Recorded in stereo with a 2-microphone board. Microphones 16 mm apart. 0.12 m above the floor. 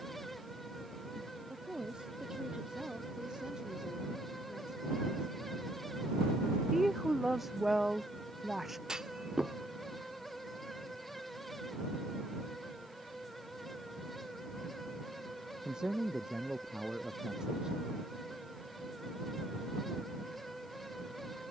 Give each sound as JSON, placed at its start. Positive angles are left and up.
{"t": 1.5, "sound": "a woman speaking", "side_deg": -65}
{"t": 6.7, "sound": "a woman speaking", "side_deg": -15}
{"t": 8.9, "sound": "a clunk", "side_deg": -40}
{"t": 15.7, "sound": "a man speaking", "side_deg": -50}